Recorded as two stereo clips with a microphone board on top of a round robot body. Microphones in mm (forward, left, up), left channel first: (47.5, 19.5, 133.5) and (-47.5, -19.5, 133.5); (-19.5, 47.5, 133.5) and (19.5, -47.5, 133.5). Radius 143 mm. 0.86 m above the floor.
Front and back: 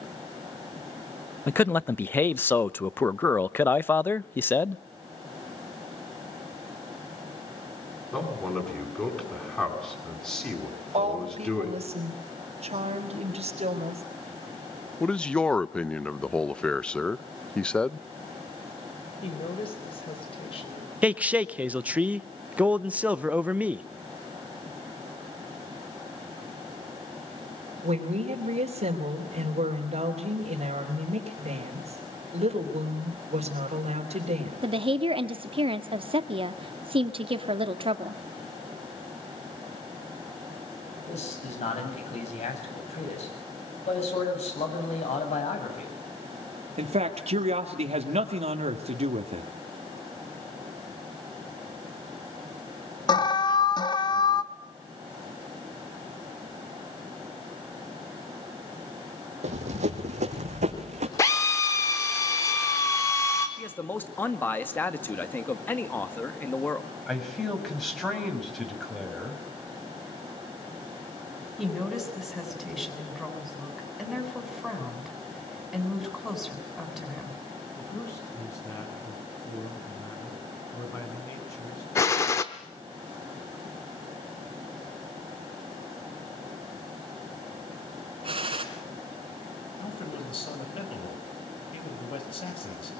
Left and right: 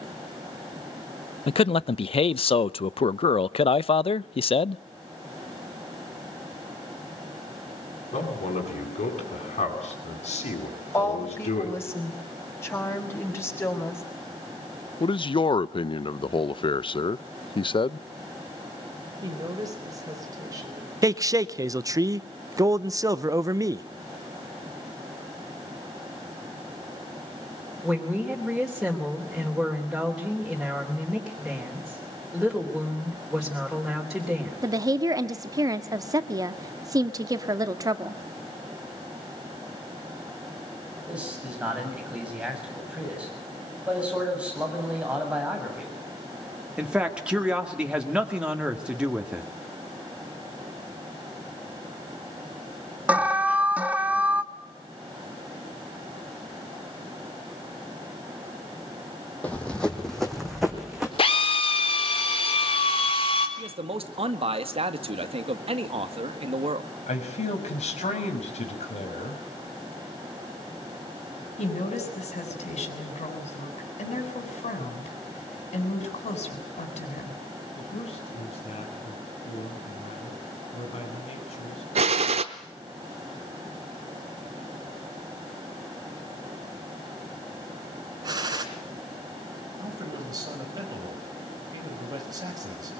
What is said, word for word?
"I couldn't let them behave so to a poor girl, could I, Father?" he said. "Not one of you go to the house and see what the fellow is doing." All people listened, charmed into stillness. "What is your opinion of the whole affair, sir?" he said. He noticed this hesitation. "Shake, shake, hazel tree, gold and silver over me." When we had reassembled and were indulging in our mimic dance, Little Wound was not allowed to dance. The behavior and disappearance of Sepia seemed to give her little trouble. This is not an ecclesiastical treatise, but a sort of slovenly autobiography. In fact, curiosity has nothing on earth to do with it. He has the most unbiased attitude, I think, of any author in the world. I feel constrained to declare. He noticed this hesitation in Cromwell's look, and therefore frowned, and moved closer up to him. The first is that of war and whereby many natures. Alfred was the son of Ethelwald, king of the West Saxons.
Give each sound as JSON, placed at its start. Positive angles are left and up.
{"t": 1.5, "sound": "a man speaking", "azimuth_deg": 90, "distance_m": 0.6}
{"t": 8.1, "sound": "a man speaking", "azimuth_deg": 105, "distance_m": 8.5}
{"t": 10.9, "sound": "a woman speaking", "azimuth_deg": 180, "distance_m": 4.5}
{"t": 15.0, "sound": "a man speaking", "azimuth_deg": 100, "distance_m": 0.8}
{"t": 19.2, "sound": "a woman speaking", "azimuth_deg": -10, "distance_m": 5.5}
{"t": 21.0, "sound": "a man speaking", "azimuth_deg": -90, "distance_m": 1.1}
{"t": 27.8, "sound": "a woman speaking", "azimuth_deg": -150, "distance_m": 3.5}
{"t": 34.6, "sound": "a woman speaking", "azimuth_deg": -120, "distance_m": 1.7}
{"t": 41.1, "sound": "a man speaking", "azimuth_deg": 15, "distance_m": 8.0}
{"t": 46.8, "sound": "a man speaking", "azimuth_deg": -145, "distance_m": 1.9}
{"t": 53.1, "sound": "an alarm", "azimuth_deg": 5, "distance_m": 1.5}
{"t": 59.4, "sound": "running footsteps", "azimuth_deg": -170, "distance_m": 1.8}
{"t": 61.2, "sound": "a drill", "azimuth_deg": 85, "distance_m": 4.0}
{"t": 63.6, "sound": "a man speaking", "azimuth_deg": -50, "distance_m": 2.0}
{"t": 67.1, "sound": "a man speaking", "azimuth_deg": 110, "distance_m": 6.0}
{"t": 71.6, "sound": "a woman speaking", "azimuth_deg": 115, "distance_m": 7.5}
{"t": 77.8, "sound": "a man speaking", "azimuth_deg": 85, "distance_m": 9.0}
{"t": 82.0, "sound": "a gunshot", "azimuth_deg": -40, "distance_m": 0.8}
{"t": 88.2, "sound": "a gunshot", "azimuth_deg": -120, "distance_m": 2.5}
{"t": 89.8, "sound": "a man speaking", "azimuth_deg": -10, "distance_m": 6.0}